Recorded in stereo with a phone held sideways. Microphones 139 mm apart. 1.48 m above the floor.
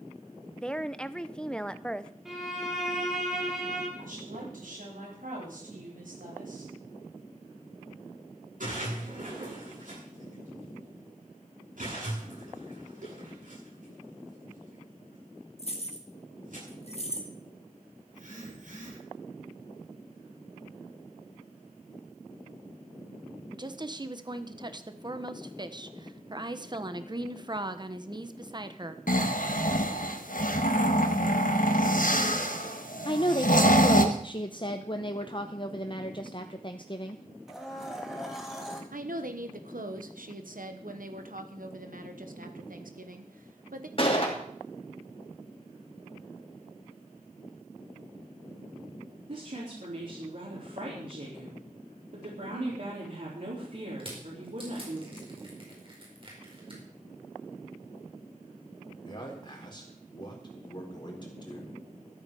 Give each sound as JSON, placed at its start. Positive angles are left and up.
{"t": 0.6, "sound": "a woman speaking", "side_deg": 5, "distance_m": 0.7}
{"t": 2.2, "sound": "a violin", "side_deg": 0, "distance_m": 3.5}
{"t": 4.0, "sound": "a woman speaking", "side_deg": -85, "distance_m": 8.5}
{"t": 8.6, "sound": "a splash", "side_deg": -70, "distance_m": 9.5}
{"t": 15.6, "sound": "keys jangling", "side_deg": 45, "distance_m": 1.5}
{"t": 18.1, "sound": "a phone buzzing", "side_deg": -70, "distance_m": 7.0}
{"t": 23.5, "sound": "a woman speaking", "side_deg": -30, "distance_m": 1.1}
{"t": 29.1, "sound": "snoring", "side_deg": 75, "distance_m": 1.4}
{"t": 33.0, "sound": "a woman speaking", "side_deg": 35, "distance_m": 0.7}
{"t": 37.5, "sound": "a blender", "side_deg": -5, "distance_m": 2.5}
{"t": 38.9, "sound": "a woman speaking", "side_deg": -80, "distance_m": 1.1}
{"t": 44.0, "sound": "a gunshot", "side_deg": 40, "distance_m": 2.5}
{"t": 49.3, "sound": "a woman speaking", "side_deg": -65, "distance_m": 4.0}
{"t": 54.0, "sound": "crushing", "side_deg": -40, "distance_m": 5.0}
{"t": 59.0, "sound": "a man speaking", "side_deg": 35, "distance_m": 4.0}